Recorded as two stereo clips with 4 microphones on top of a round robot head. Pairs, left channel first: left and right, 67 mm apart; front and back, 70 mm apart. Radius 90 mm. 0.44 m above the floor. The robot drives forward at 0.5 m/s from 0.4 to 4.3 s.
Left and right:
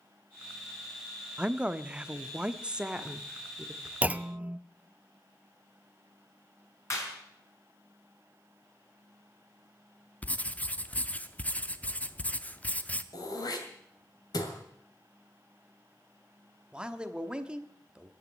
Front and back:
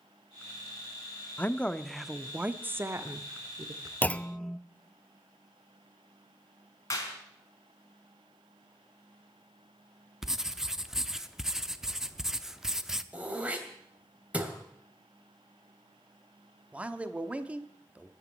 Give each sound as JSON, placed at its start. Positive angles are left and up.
{"t": 1.4, "sound": "a woman speaking", "azimuth_deg": -30, "distance_m": 0.8}
{"t": 4.0, "sound": "a clunk", "azimuth_deg": -40, "distance_m": 0.5}
{"t": 6.9, "sound": "a clap", "azimuth_deg": 45, "distance_m": 4.5}
{"t": 10.2, "sound": "writing", "azimuth_deg": 110, "distance_m": 0.8}
{"t": 13.1, "sound": "throat clearing", "azimuth_deg": 110, "distance_m": 2.0}
{"t": 16.7, "sound": "a man speaking", "azimuth_deg": -145, "distance_m": 1.0}